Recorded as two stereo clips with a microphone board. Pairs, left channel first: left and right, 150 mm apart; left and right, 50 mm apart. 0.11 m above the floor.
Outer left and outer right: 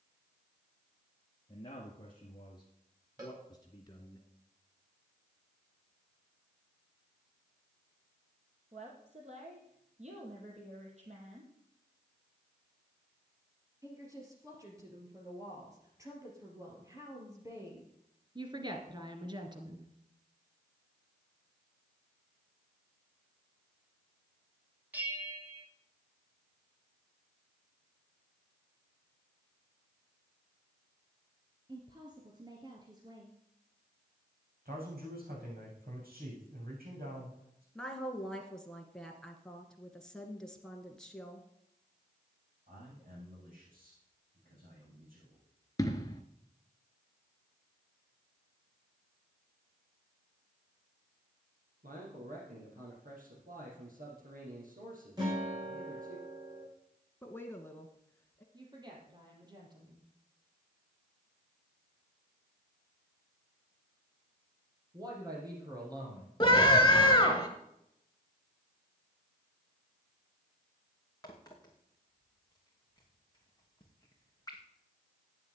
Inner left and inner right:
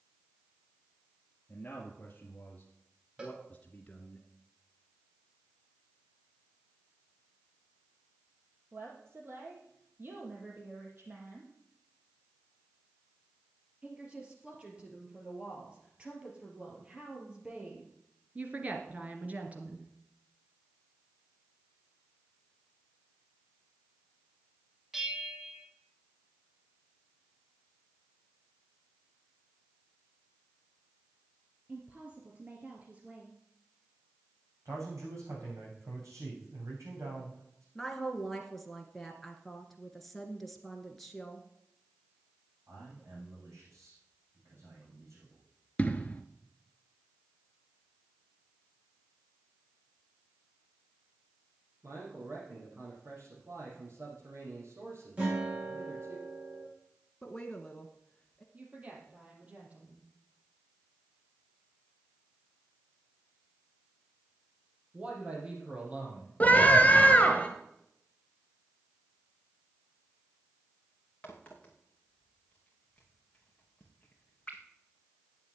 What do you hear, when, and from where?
1.5 s a man speaking: 30° left (ahead or behind), 2 m; by 4.2 s 25° left (ahead or behind), 1.5 m
3.2 s a cowbell: 20° right (ahead or behind), 3 m
8.7 s a woman speaking: 50° right (ahead or behind), 3.5 m
13.8 s a woman speaking: 20° right (ahead or behind), 2.5 m
18.4 s a woman speaking: 30° right (ahead or behind), 1.6 m
24.9 s a bell: 10° right (ahead or behind), 1.3 m
31.7 s a woman speaking: 30° right (ahead or behind), 1.6 m
34.6 s a man speaking: 80° right, 6 m
37.8 s a woman speaking: 5° left (ahead or behind), 1.7 m
42.7 s a man speaking: 65° right (ahead or behind), 8 m
45.8 s an explosion: 25° left (ahead or behind), 1.0 m
51.8 s a man speaking: 70° right (ahead or behind), 4 m
55.2 s a guitar: 25° right (ahead or behind), 4.5 m
57.2 s a woman speaking: 15° left (ahead or behind), 1.1 m
58.5 s a woman speaking: 30° right (ahead or behind), 3.5 m
64.9 s a man speaking: 25° right (ahead or behind), 4.5 m
66.4 s a scream: 25° left (ahead or behind), 1.5 m
71.2 s a crack: 25° left (ahead or behind), 2.5 m